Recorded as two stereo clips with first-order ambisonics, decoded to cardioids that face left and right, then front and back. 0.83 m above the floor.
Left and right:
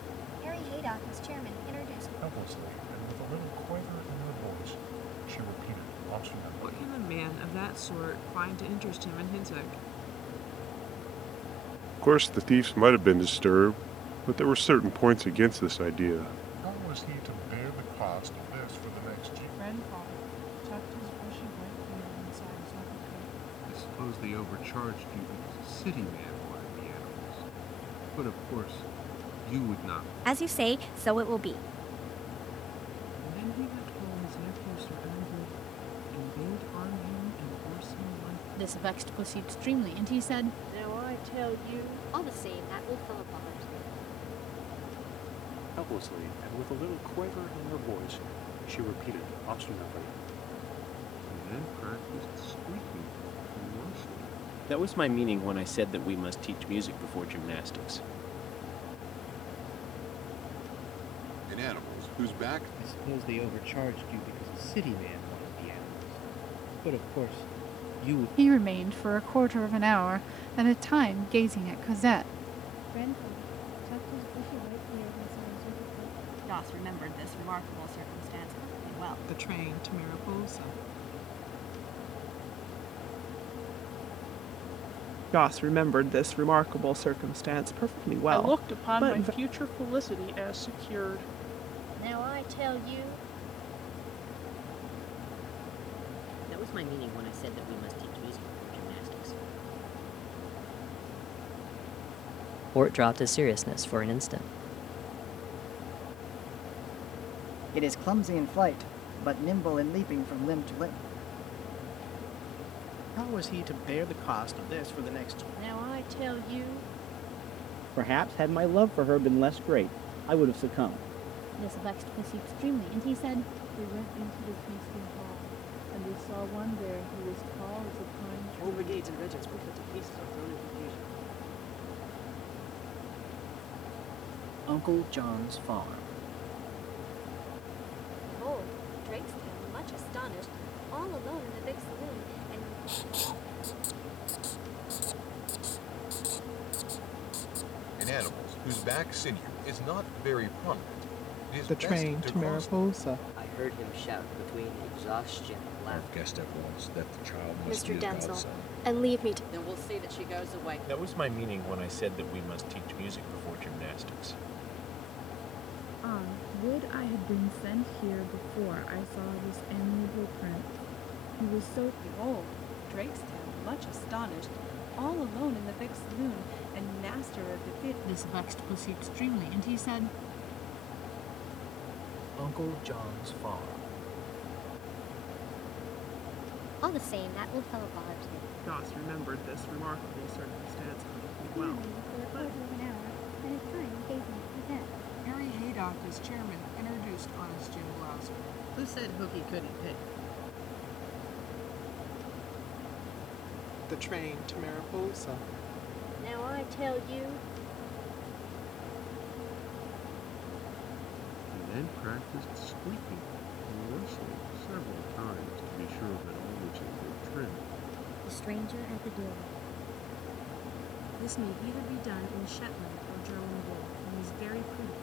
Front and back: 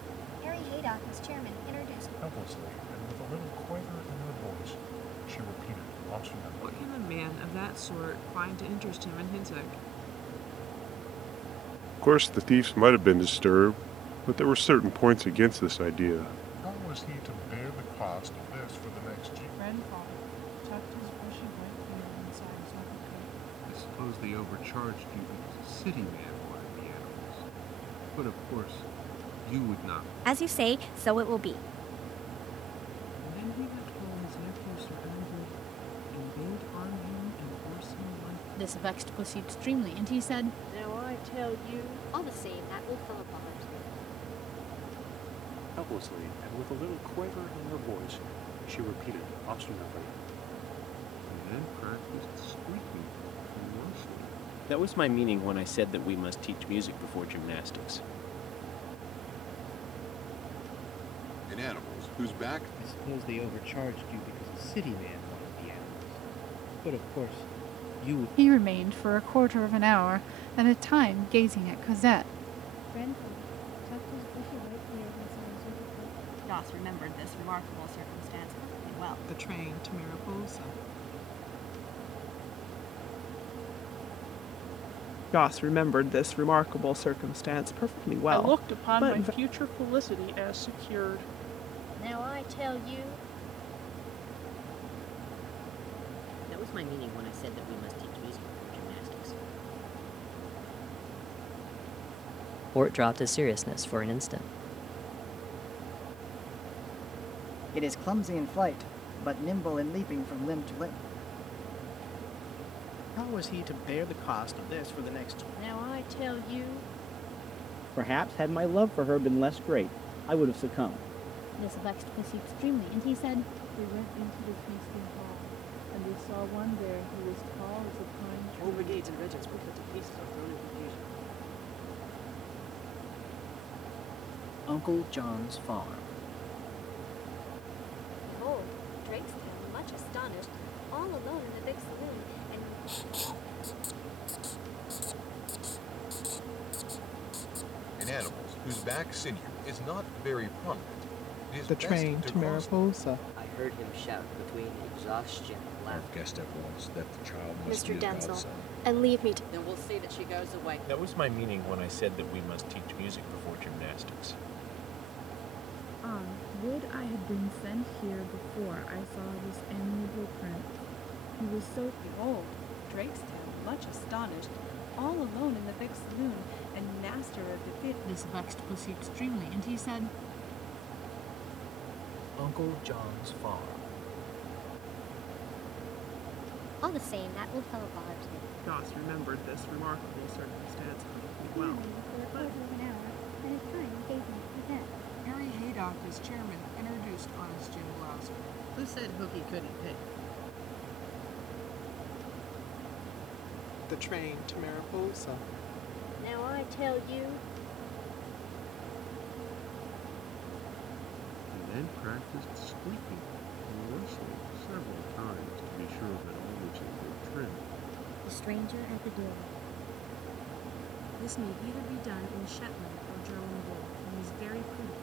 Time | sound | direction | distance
0.4 | a woman speaking | 165° right | ?
2.2 | a man speaking | 105° right | ?
6.6 | a woman speaking | 130° left | ?
12.0 | a man speaking | 145° right | ?
16.6 | a man speaking | 80° right | ?
19.6 | a woman speaking | 170° right | ?
23.7 | a man speaking | 145° left | ?
30.2 | a woman speaking | 160° right | ?
33.2 | a woman speaking | 55° left | ?
38.6 | a woman speaking | 120° right | ?
40.7 | a woman speaking | 115° right | ?
42.1 | a woman speaking | 50° left | ?
45.8 | a man speaking | 130° left | ?
51.3 | a man speaking | 175° right | ?
54.7 | a man speaking | 25° left | ?
61.5 | a man speaking | 95° right | ?
62.8 | a man speaking | 65° left | ?
68.4 | a woman speaking | 160° right | ?
72.9 | a woman speaking | 65° left | ?
76.5 | a woman speaking | 145° right | ?
79.3 | a woman speaking | 90° left | ?
85.3 | a woman speaking | 55° right | ?
88.3 | a woman speaking | 175° right | ?
92.0 | a woman speaking | 95° right | ?
96.5 | a man speaking | 130° left | ?
102.8 | a man speaking | 85° left | ?
107.7 | a man speaking | 85° left | ?
113.2 | a man speaking | 45° left | ?
115.5 | a woman speaking | 50° right | ?
118.0 | a man speaking | 95° right | ?
121.6 | a woman speaking | 30° right | ?
123.8 | a woman speaking | 175° right | ?
128.6 | a man speaking | 155° left | ?
134.7 | a man speaking | 80° right | ?
138.3 | a woman speaking | straight ahead | ?
142.9 | writing | 85° left | ?
148.0 | a man speaking | 80° left | ?
151.7 | a woman speaking | 5° left | ?
153.4 | a man speaking | 140° left | ?
155.9 | a man speaking | 70° left | ?
157.7 | a woman speaking | 175° right | ?
159.5 | a woman speaking | 170° right | ?
160.9 | a man speaking | 165° right | ?
166.0 | a woman speaking | 95° left | ?
172.0 | a woman speaking | 25° left | ?
178.0 | a woman speaking | 105° left | ?
182.4 | a man speaking | 170° right | ?
186.8 | a woman speaking | 120° left | ?
188.7 | a woman speaking | 175° right | ?
191.6 | a woman speaking | 155° left | ?
195.2 | a woman speaking | 135° left | ?
198.8 | a man speaking | 130° left | ?
203.9 | a woman speaking | 20° left | ?
206.2 | a woman speaking | 10° left | ?
211.5 | a man speaking | 140° left | ?
218.2 | a woman speaking | 175° left | ?
221.2 | a woman speaking | 125° left | ?